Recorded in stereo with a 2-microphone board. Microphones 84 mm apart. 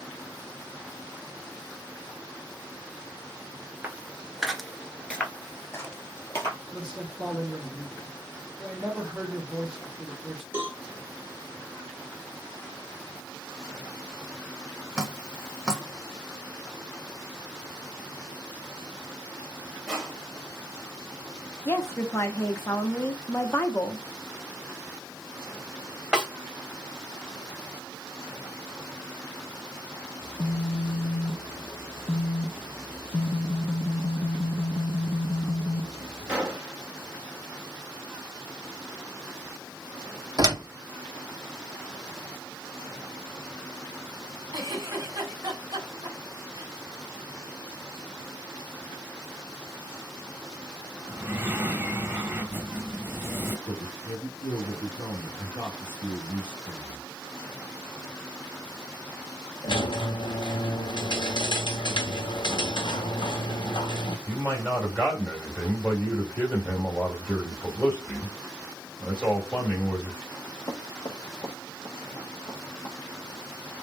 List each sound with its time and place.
3.8 s footsteps: 20° right (ahead or behind), 0.7 m; by 6.5 s 30° left (ahead or behind), 1.2 m
6.7 s a man speaking: 5° left (ahead or behind), 1.4 m
10.5 s a cowbell: 20° right (ahead or behind), 1.2 m
15.0 s dripping: 10° right (ahead or behind), 1.0 m
19.9 s crushing: 5° right (ahead or behind), 1.5 m
21.6 s a woman speaking: 30° left (ahead or behind), 0.6 m
26.1 s a snare drum: 10° right (ahead or behind), 1.8 m
30.2 s a phone buzzing: 85° left, 0.6 m
36.3 s a gunshot: 10° right (ahead or behind), 0.9 m
40.4 s a door slam: 50° right (ahead or behind), 0.8 m
44.5 s a giggle: 50° right (ahead or behind), 1.7 m
51.1 s breathing: 25° right (ahead or behind), 0.6 m
53.7 s a man speaking: 50° left (ahead or behind), 1.8 m
59.6 s a squeak: 65° left (ahead or behind), 0.5 m
64.3 s a man speaking: 15° left (ahead or behind), 1.6 m
70.4 s knocking: 45° left (ahead or behind), 1.1 m